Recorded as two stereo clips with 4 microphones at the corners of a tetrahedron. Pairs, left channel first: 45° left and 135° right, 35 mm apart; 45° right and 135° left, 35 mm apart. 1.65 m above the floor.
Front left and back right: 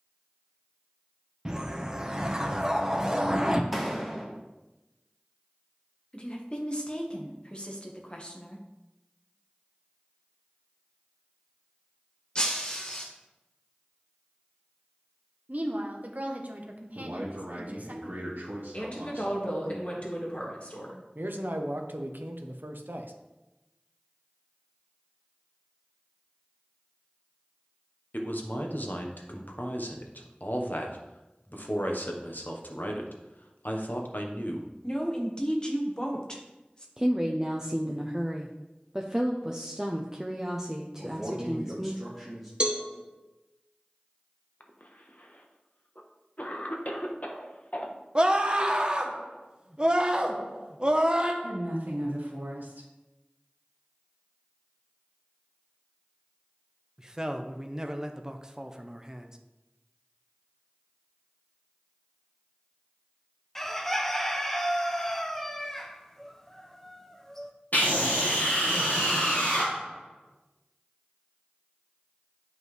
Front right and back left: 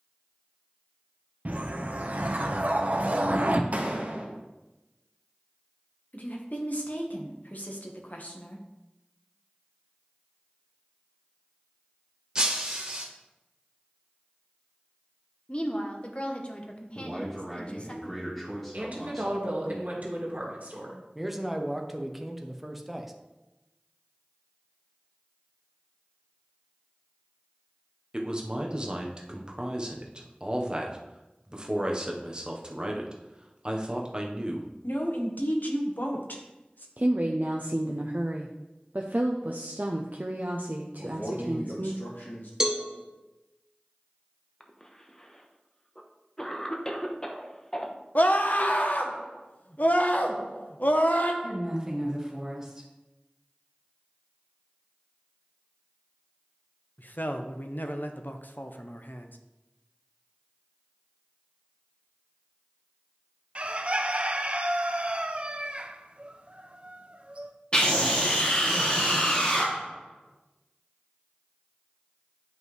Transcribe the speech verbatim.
But you have been mistaken, persisted the questioner. Meanwhile, the girl had joined her The companion. wide variety and greater choice Anne took a unlocks dollar more bill and went to a department store. Mears and I walked till we came to the first ice. It was my design to comprise in it all that, before I set myself to write it, I thought I knew. No, indeed you won't. Kinraid now seemed in a hurry, but Philip was stung with curiosity to ascertain his mood. obstructions. Ah! Ah! Ah! You're nothing of the forest. We fell, but we never let the box fall from our hands.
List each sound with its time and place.
1.4 s a whoosh: 160° left, 0.8 m
3.7 s a door slam: 140° left, 0.9 m
6.1 s a woman speaking: 10° right, 1.3 m
12.3 s breaking glass: 85° left, 1.6 m
15.5 s a woman speaking: 100° right, 1.0 m
16.9 s a man speaking: 130° right, 1.3 m
18.7 s a woman speaking: 95° left, 2 m
21.1 s a man speaking: 140° right, 0.8 m
28.1 s a man speaking: 70° left, 1.1 m
34.8 s a woman speaking: 15° right, 1.3 m
37.0 s a woman speaking: 160° left, 0.6 m
41.0 s a man speaking: 40° right, 3.5 m
42.6 s a cowbell: 165° right, 1.2 m
44.6 s a cough: 25° left, 1.0 m
48.1 s a scream: 75° right, 0.9 m
51.4 s a woman speaking: 150° right, 2 m
57.0 s a man speaking: 60° right, 0.7 m
63.5 s a bird: 120° left, 0.6 m
67.7 s a scream: 15° left, 1.6 m